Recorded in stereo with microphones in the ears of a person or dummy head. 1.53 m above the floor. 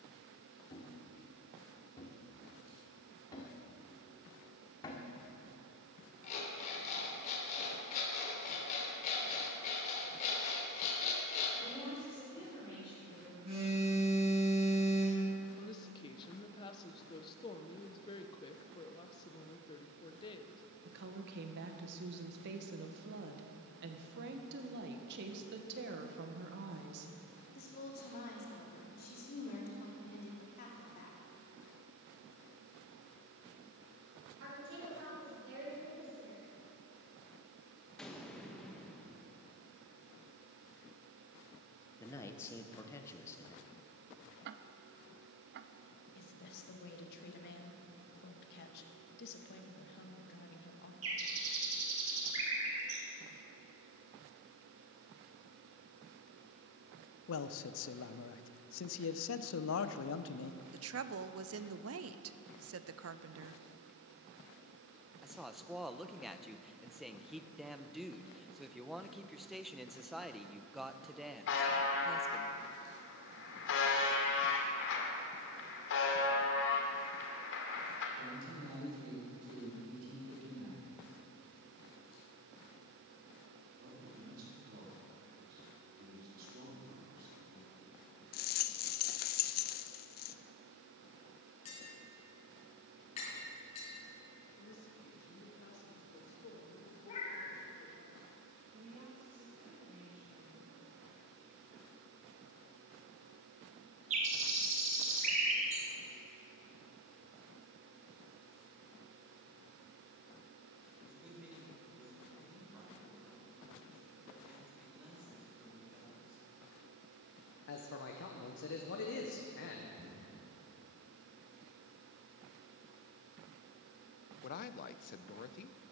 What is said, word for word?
Came back to Susan's face in a flood, and frank delight chased the terror from her eyes. The school survives, however. She soon learned to comprehend half of that. Our tabletop is very good visitor. The night seemed portentous. Is this the way to treat a man? Won't catch disappointment or hunger driving him off. Well, said Sir Lamorak, since he has said so largely unto me. The trouble was in the weight, said the carpenter. I saw a squaw looking at you and saying, heap damn dude. So if you want to keep your station in society, you've got to dance. Ask him. As for my countenance, it is what it is, and what I like, said Dorothy,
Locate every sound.
0.7 s a thud: 25° left (ahead or behind), 1.8 m
6.2 s an alarm clock: 45° left (ahead or behind), 3.5 m
11.6 s a woman speaking: 20° left (ahead or behind), 4 m
13.4 s a phone buzzing: 30° right (ahead or behind), 6 m
15.6 s a woman speaking: 25° left (ahead or behind), 1.0 m
20.9 s a woman speaking: 60° right (ahead or behind), 1.6 m
27.6 s a woman speaking: 55° left (ahead or behind), 3 m
34.4 s a woman speaking: 70° right (ahead or behind), 6 m
38.0 s an explosion: 5° left (ahead or behind), 1.4 m
42.0 s a man speaking: 15° left (ahead or behind), 1.2 m
44.5 s ticking: 60° right (ahead or behind), 0.6 m
46.1 s a woman speaking: 60° left (ahead or behind), 1.7 m
51.0 s a bird: 80° right, 2.5 m
57.3 s a man speaking: 75° left (ahead or behind), 0.8 m
60.7 s a woman speaking: 75° right (ahead or behind), 0.7 m
65.2 s a woman speaking: centre (ahead or behind), 0.8 m
71.5 s a buzzer: 70° left (ahead or behind), 2.5 m
78.2 s a man speaking: 85° right, 5.5 m
83.8 s a man speaking: 55° right (ahead or behind), 4 m
88.3 s a rattle: 45° left (ahead or behind), 0.5 m
91.7 s tapping: 40° left (ahead or behind), 6 m
94.6 s a woman speaking: 60° left (ahead or behind), 2 m
97.0 s a cat meowing: 40° left (ahead or behind), 3 m
98.7 s a woman speaking: 40° right (ahead or behind), 2.5 m
104.1 s a bird: 45° right (ahead or behind), 2.5 m
111.0 s a man speaking: 10° right (ahead or behind), 5.5 m
117.7 s a man speaking: 65° left (ahead or behind), 1.1 m
120.0 s an explosion: 50° right (ahead or behind), 6.5 m
124.4 s a man speaking: 50° left (ahead or behind), 0.6 m